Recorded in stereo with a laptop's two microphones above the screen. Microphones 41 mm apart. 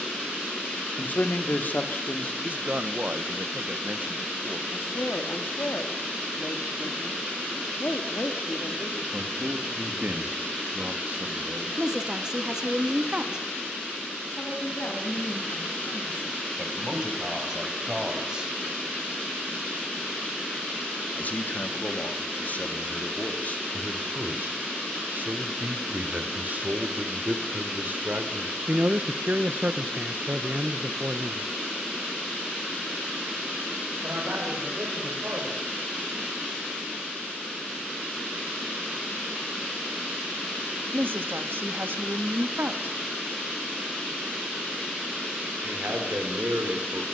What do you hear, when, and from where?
1.0 s a man speaking: 45° left (ahead or behind), 2 m
2.4 s a man speaking: 40° right (ahead or behind), 0.9 m
4.7 s a woman speaking: 70° left (ahead or behind), 1.9 m
9.1 s a man speaking: 45° right (ahead or behind), 2 m
11.8 s a woman speaking: 20° right (ahead or behind), 1.1 m
14.3 s a woman speaking: 55° left (ahead or behind), 7 m
16.6 s a man speaking: 20° right (ahead or behind), 6.5 m
21.1 s a man speaking: 45° left (ahead or behind), 2.5 m
23.7 s a man speaking: 45° right (ahead or behind), 3 m
28.7 s a man speaking: 40° right (ahead or behind), 0.8 m
34.0 s a man speaking: 70° right (ahead or behind), 5.5 m
40.9 s a woman speaking: 60° right (ahead or behind), 1.3 m
45.6 s a man speaking: 75° right (ahead or behind), 4 m